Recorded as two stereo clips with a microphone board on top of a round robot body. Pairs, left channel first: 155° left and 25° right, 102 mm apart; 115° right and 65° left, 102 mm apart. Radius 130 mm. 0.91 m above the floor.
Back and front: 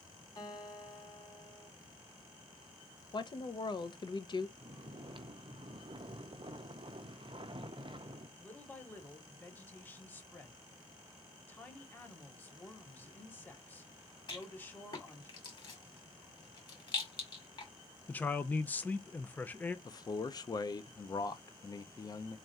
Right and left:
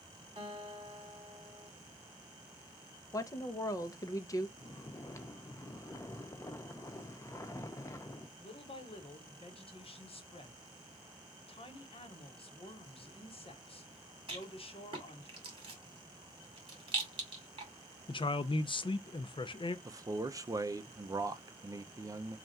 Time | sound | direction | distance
0.4 | a guitar | 110° left | 2 m
3.1 | a woman speaking | 165° right | 0.8 m
4.6 | snoring | 50° right | 0.6 m
8.4 | a woman speaking | 130° right | 1.3 m
14.3 | a rattle | 110° left | 2 m
18.1 | a man speaking | 130° right | 0.5 m
19.9 | a man speaking | 115° left | 0.6 m